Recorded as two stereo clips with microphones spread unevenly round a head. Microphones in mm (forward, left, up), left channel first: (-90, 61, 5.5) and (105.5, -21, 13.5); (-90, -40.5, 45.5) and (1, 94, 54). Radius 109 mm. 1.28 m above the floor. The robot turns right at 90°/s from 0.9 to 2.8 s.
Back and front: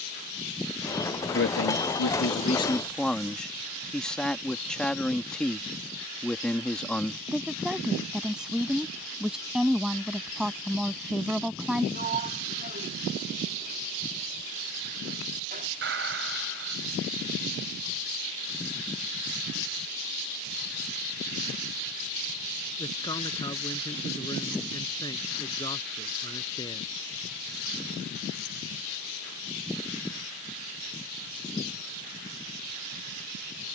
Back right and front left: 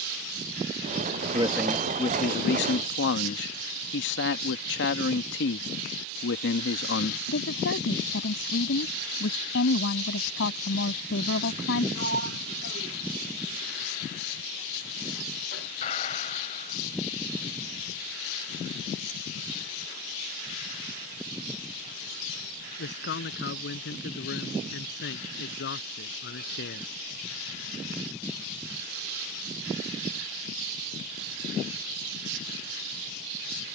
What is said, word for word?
Griffin, with his recent plunge, he sat with chattering teeth within his un... Does it strike you that in Sweden, which anyone would have thought a more favorable climate... Raskolnikov went into the room and sank, exhausted, on his bed.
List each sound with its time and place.
1.3 s a man speaking: 115° left; by 7.2 s 115° right
7.3 s a woman speaking: 110° right
11.9 s a sliding door: 30° left
15.8 s a gunshot: 65° right
22.8 s a man speaking: 130° right